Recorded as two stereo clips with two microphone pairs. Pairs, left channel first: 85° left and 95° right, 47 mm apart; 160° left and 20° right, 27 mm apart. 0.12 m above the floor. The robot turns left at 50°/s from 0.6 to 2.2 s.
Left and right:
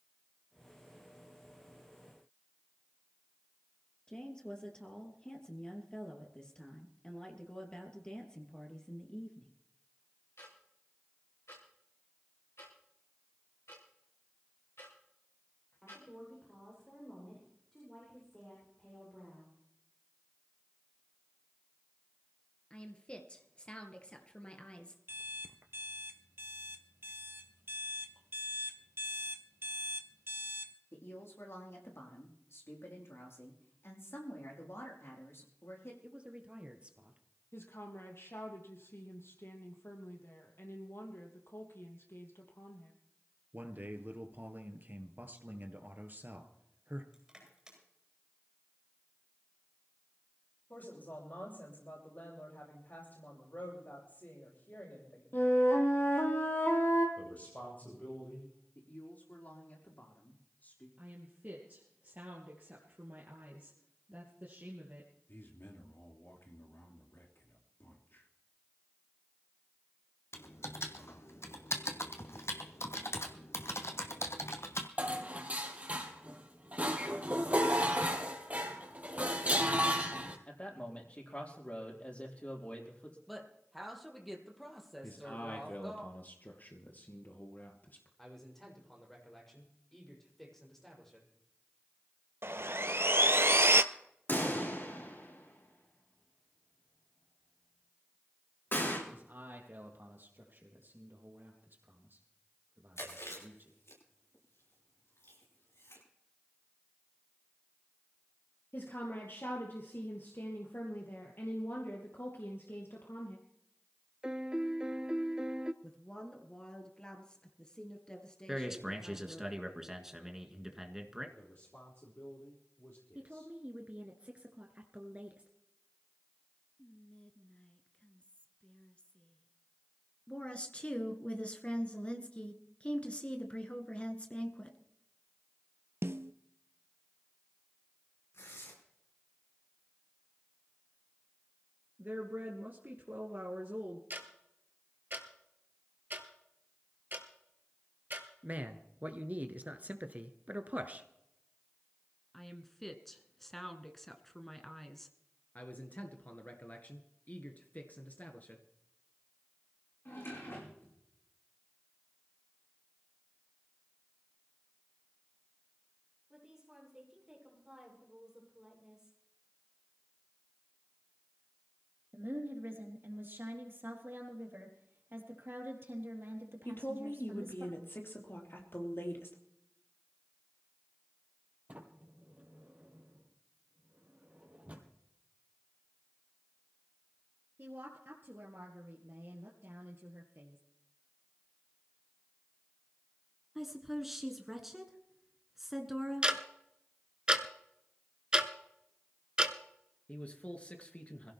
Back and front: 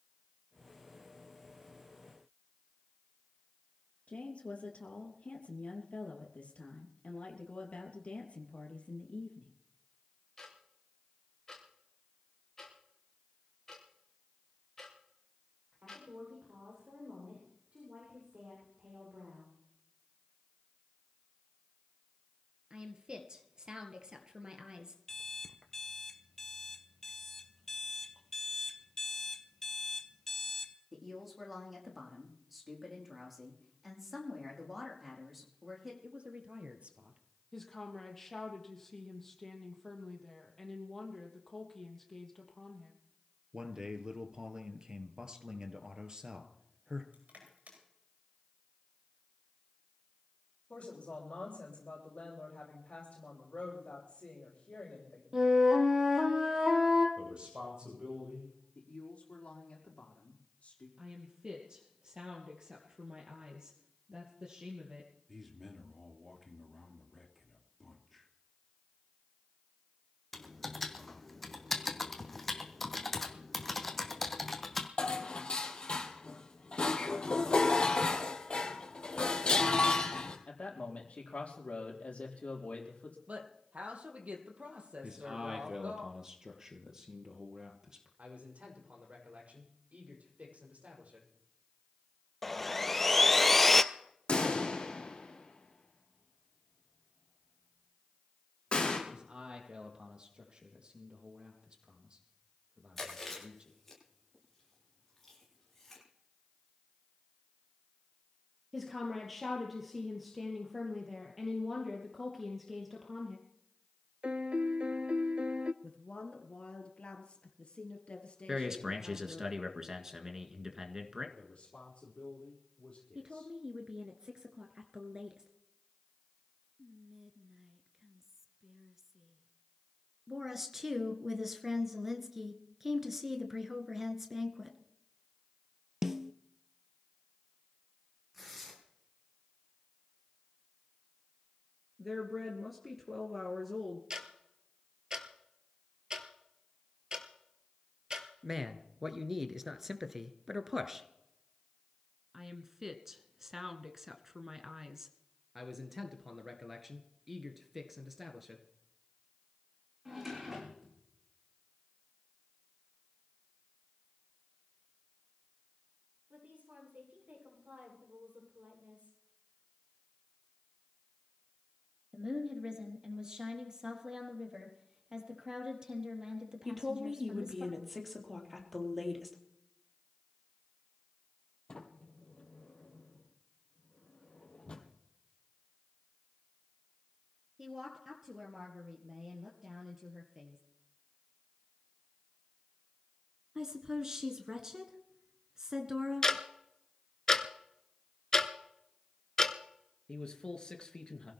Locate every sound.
4.1 s a woman speaking: 150° left, 3 m
10.4 s ticking: 90° left, 4.5 m
15.8 s a woman speaking: 10° left, 8.5 m
22.7 s a woman speaking: 25° left, 2 m
25.1 s an alarm clock: 120° right, 1.2 m
30.9 s a woman speaking: 65° left, 5 m
36.0 s a man speaking: 40° right, 2 m
37.5 s a woman speaking: 85° left, 3.5 m
43.5 s a man speaking: 70° right, 1.9 m
47.1 s crushing: 25° right, 9.5 m
50.7 s a woman speaking: 120° left, 7 m
55.3 s a flute: 50° left, 2.5 m
57.2 s a man speaking: 30° left, 8.5 m
58.8 s a woman speaking: 130° left, 5.5 m
61.0 s a woman speaking: 60° right, 2.5 m
65.3 s a man speaking: 70° left, 3 m
70.3 s typing on a keyboard: 80° left, 1.5 m
75.0 s dishes clattering: 155° right, 2 m
80.5 s a man speaking: 140° left, 4.5 m
83.3 s a woman speaking: 5° right, 3 m
85.0 s a man speaking: 45° left, 2.5 m
88.2 s a man speaking: straight ahead, 6 m
92.4 s sawing: 115° right, 0.7 m
94.3 s a pop: 115° left, 5 m
99.1 s a man speaking: 65° right, 3.5 m
103.0 s chewing: 80° left, 10 m
108.7 s a woman speaking: 70° left, 2.5 m
114.2 s a piano: 30° right, 0.6 m
115.8 s a woman speaking: 145° left, 2 m
118.5 s a man speaking: 35° right, 1.8 m
121.4 s a man speaking: 110° left, 5 m
123.2 s a woman speaking: 60° right, 1.3 m
126.8 s whispering: 45° left, 1.3 m
130.3 s a woman speaking: 50° left, 1.7 m
136.0 s a snare drum: 95° right, 0.6 m
138.3 s tearing paper: 70° left, 6 m
142.0 s a woman speaking: 110° right, 2 m
144.1 s ticking: 70° right, 1.6 m
148.4 s a man speaking: 90° right, 1.3 m
152.3 s a woman speaking: 15° left, 1.2 m
155.6 s a man speaking: 55° left, 1.8 m
160.1 s a drawer: 50° left, 6 m
166.3 s a woman speaking: 20° right, 8.5 m
172.1 s a woman speaking: 75° right, 3.5 m
176.7 s a woman speaking: 70° left, 3.5 m
181.7 s a sliding door: 150° right, 2.5 m
187.6 s a woman speaking: 90° right, 2.5 m
193.6 s a woman speaking: 20° right, 1.4 m
196.2 s ticking: 150° right, 1.2 m
200.1 s a man speaking: 125° left, 2 m